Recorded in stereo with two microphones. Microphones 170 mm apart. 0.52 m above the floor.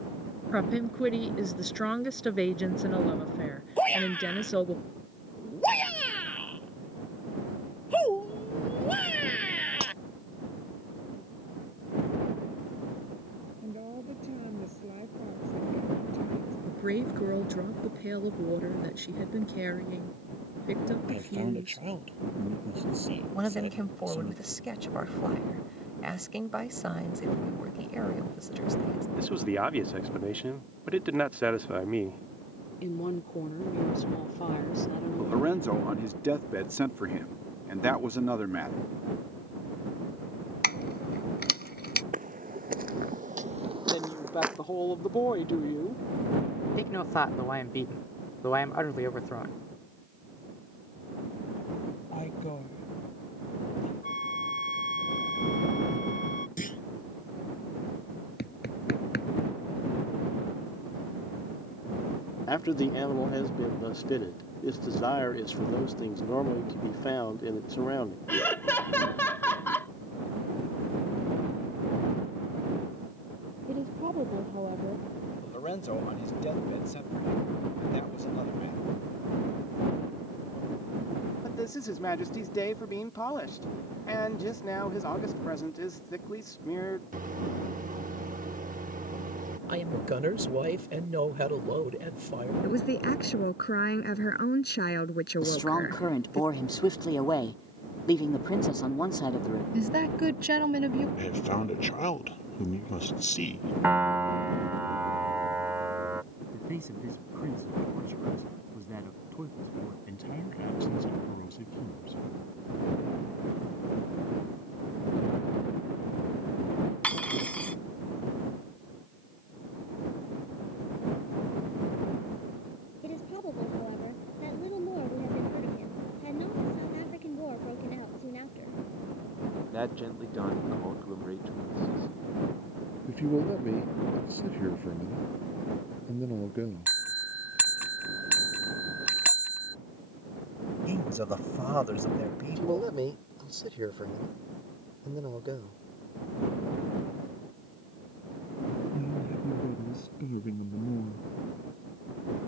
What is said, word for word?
Propinquity is the strongest of agents in a love affair, and in Dennis Ogle... And all the time the sly fox had the brave girl dropped the pail of water that she had been carrying, picked up the fuse. I found a trout. One of them came forward with a sketch of our flyer, asking by signs if we were the aerial visitors they had. This was the obvious explanation, but it did not satisfy me. In one corner, near a small fire, sat an old... Lorenzo on his deathbed sent for him, and that was another matter. Then you bet the whole of the boy, do you? Take no thought though I am beaten, though I am utterly overthrown. I go. After the animal has been thus fitted, its desire is for those things normally to be found in its surroundings. It is probable, however, Lorenzo on his deathbed sent for him, and that was another matter. But this is His Majesty's day for being polished, and just now his august present is thickly smeared... I am a gunner's wife and know how to load and fire. It was the actual crying of her own child which awoke her. A strong current bore him swiftly away, leaving the princess on one side of the river. Is that good gentleman of you? I have found a child whom you must see. The face of this prince of torturers was that of Teufelsbrot, entire absence of corrosive fumes. That gently done, called Glimmering to us. If you will let me, I'll sit here for a minute, and then I'll go. These are the fathers of their people. If you will let me, I'll sit here for a minute, and then I'll go. Now have you read starving on the moor?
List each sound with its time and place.
0.5 s a woman speaking: centre (ahead or behind)
3.8 s a shout: 10° left (ahead or behind)
9.8 s breaking glass: 35° right (ahead or behind)
13.6 s a woman speaking: 40° right (ahead or behind)
16.7 s a woman speaking: 80° right
21.1 s a man speaking: 40° right (ahead or behind)
23.3 s a woman speaking: centre (ahead or behind)
29.2 s a man speaking: 10° right (ahead or behind)
32.8 s a woman speaking: 45° left (ahead or behind)
35.2 s a man speaking: 15° right (ahead or behind)
40.6 s keys jangling: 80° left
42.1 s footsteps: 55° right (ahead or behind); by 44.6 s 5° right (ahead or behind)
43.9 s a woman speaking: 25° left (ahead or behind)
46.8 s a man speaking: 15° left (ahead or behind)
52.1 s a woman speaking: 45° left (ahead or behind)
54.0 s a flute: 50° left (ahead or behind)
56.6 s a clunk: 55° left (ahead or behind)
58.4 s knocking: 80° left
62.5 s a man speaking: 20° left (ahead or behind)
68.3 s laughter: 15° left (ahead or behind)
73.7 s a woman speaking: 50° right (ahead or behind)
75.4 s a man speaking: 45° left (ahead or behind)
81.4 s a man speaking: 20° left (ahead or behind)
87.1 s a microwave: 55° right (ahead or behind)
89.7 s a woman speaking: 60° right (ahead or behind)
92.6 s a woman speaking: 80° left
95.4 s a man speaking: 25° left (ahead or behind)
99.7 s a woman speaking: 65° right (ahead or behind)
101.2 s a man speaking: 45° left (ahead or behind)
103.8 s a piano: 10° right (ahead or behind)
106.5 s a man speaking: 15° right (ahead or behind)
110.1 s a man speaking: 70° left (ahead or behind)
117.0 s cutlery clinking: 5° left (ahead or behind)
123.0 s a woman speaking: 40° left (ahead or behind)
129.7 s a man speaking: 10° right (ahead or behind)
133.1 s a man speaking: 10° right (ahead or behind)
136.9 s a bell: 10° right (ahead or behind)
140.9 s a man speaking: 15° right (ahead or behind)
142.5 s a man speaking: 30° right (ahead or behind)
148.9 s a man speaking: 70° left (ahead or behind)